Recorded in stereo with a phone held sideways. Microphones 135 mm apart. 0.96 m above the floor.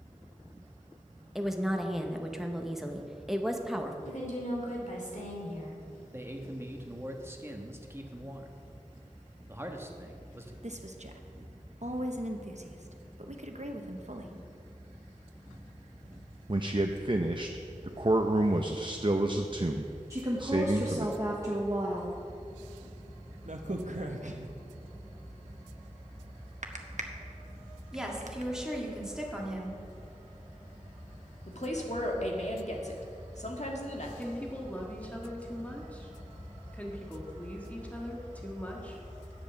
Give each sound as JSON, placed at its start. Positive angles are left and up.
{"t": 1.4, "sound": "a woman speaking", "side_deg": 0, "distance_m": 0.9}
{"t": 4.0, "sound": "a woman speaking", "side_deg": 65, "distance_m": 3.0}
{"t": 6.1, "sound": "a man speaking", "side_deg": -20, "distance_m": 1.1}
{"t": 10.6, "sound": "a woman speaking", "side_deg": -60, "distance_m": 1.0}
{"t": 16.5, "sound": "a man speaking", "side_deg": -35, "distance_m": 0.5}
{"t": 20.1, "sound": "a woman speaking", "side_deg": -20, "distance_m": 1.2}
{"t": 23.5, "sound": "a crack", "side_deg": -65, "distance_m": 0.9}
{"t": 27.9, "sound": "a woman speaking", "side_deg": -5, "distance_m": 1.8}
{"t": 31.5, "sound": "a woman speaking", "side_deg": 60, "distance_m": 1.6}
{"t": 34.2, "sound": "a woman speaking", "side_deg": 10, "distance_m": 1.4}